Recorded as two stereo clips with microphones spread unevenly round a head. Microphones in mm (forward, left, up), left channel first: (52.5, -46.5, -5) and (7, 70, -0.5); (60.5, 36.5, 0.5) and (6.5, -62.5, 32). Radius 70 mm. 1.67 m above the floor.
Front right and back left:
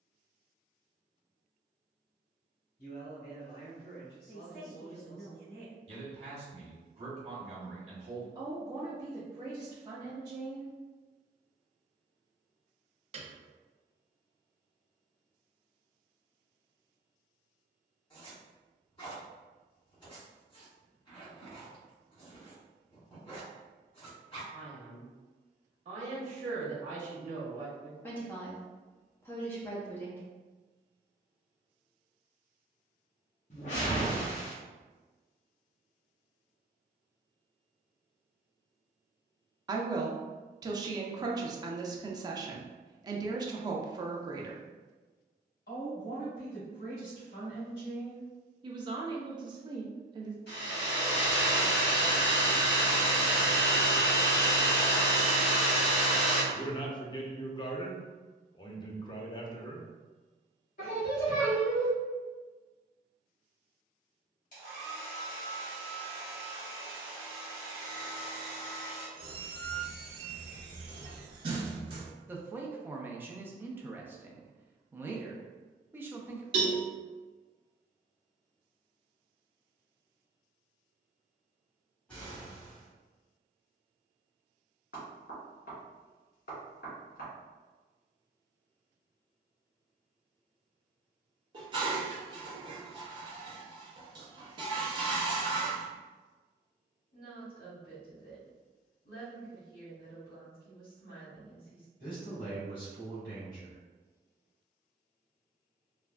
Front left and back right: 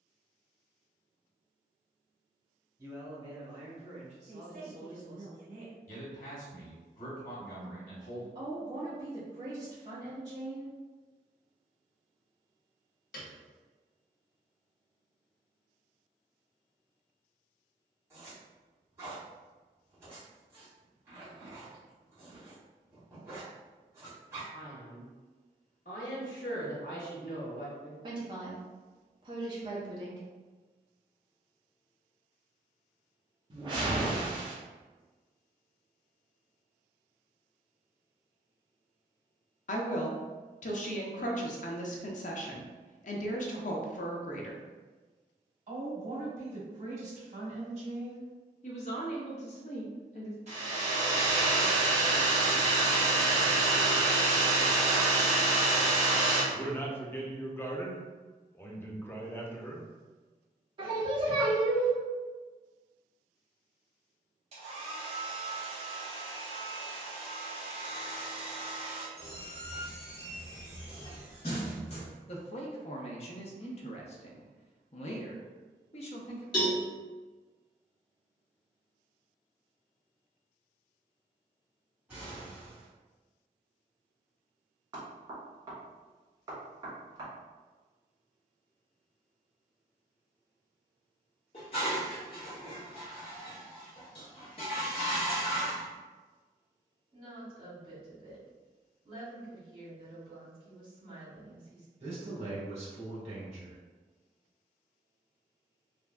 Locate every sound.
2.8 s a man speaking: 60° right, 1.2 m; by 5.3 s 120° right, 1.4 m
4.3 s a woman speaking: 95° right, 1.8 m
5.9 s a man speaking: 75° left, 1.0 m
8.3 s a woman speaking: straight behind, 0.5 m
13.1 s a piano: 80° left, 0.5 m
18.1 s a zipper: 110° right, 1.9 m
24.5 s a man speaking: 100° left, 1.1 m
28.0 s a woman speaking: 145° right, 0.7 m
33.5 s a whoosh: 95° right, 0.9 m
39.7 s a woman speaking: 50° left, 0.6 m
45.7 s a woman speaking: 100° right, 1.8 m
48.6 s a woman speaking: 90° left, 0.6 m
50.5 s a hair dryer: 95° right, 1.5 m
56.5 s a man speaking: 15° right, 0.6 m
60.8 s singing: 90° right, 1.1 m
64.5 s a hair dryer: 100° right, 1.1 m
69.2 s a squeak: 110° left, 0.9 m
72.3 s a man speaking: 55° left, 0.5 m
76.5 s a cowbell: 120° left, 1.1 m
82.1 s an explosion: 150° right, 1.6 m
84.9 s knocking: 70° right, 1.6 m
91.5 s dishes clattering: 110° left, 0.8 m
97.1 s a woman speaking: 80° right, 2.0 m
102.0 s a man speaking: 100° right, 1.8 m